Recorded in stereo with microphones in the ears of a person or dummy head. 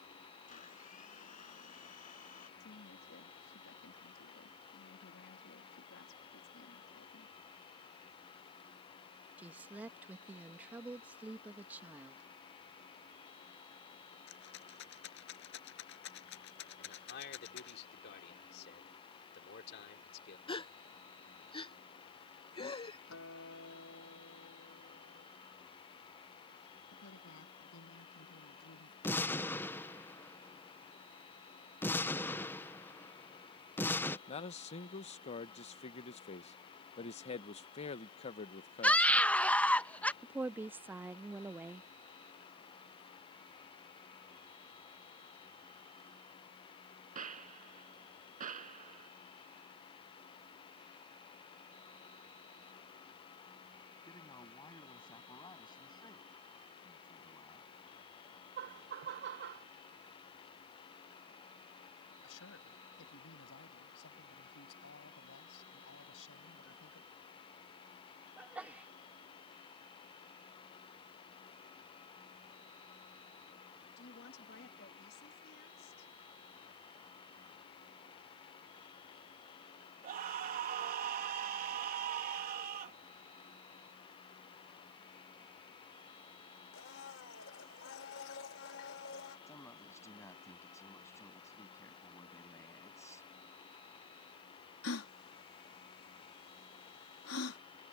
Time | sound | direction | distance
0.5 | a blender | 45° left (ahead or behind) | ?
2.6 | a woman speaking | 70° left (ahead or behind) | ?
9.4 | a woman speaking | 10° right (ahead or behind) | ?
14.3 | a rattle | 70° left (ahead or behind) | ?
16.8 | a man speaking | 55° left (ahead or behind) | ?
20.5 | a gasp | 30° left (ahead or behind) | ?
23.1 | a guitar | 85° left | ?
26.9 | a woman speaking | 90° left | ?
29.0 | an explosion | 10° left (ahead or behind) | ?
34.3 | a man speaking | 35° left (ahead or behind) | ?
38.8 | a scream | 10° left (ahead or behind) | ?
40.2 | a woman speaking | 10° right (ahead or behind) | ?
47.1 | a gunshot | 45° right (ahead or behind) | ?
54.0 | a man speaking | 25° left (ahead or behind) | ?
58.6 | laughter | 55° right (ahead or behind) | ?
62.2 | a man speaking | 85° left | ?
68.4 | a sneeze | 5° right (ahead or behind) | ?
74.0 | a woman speaking | 55° left (ahead or behind) | ?
80.0 | a scream | 45° right (ahead or behind) | ?
86.7 | a blender | 70° left (ahead or behind) | ?
89.5 | a man speaking | 20° left (ahead or behind) | ?
94.8 | a gasp | 80° left | ?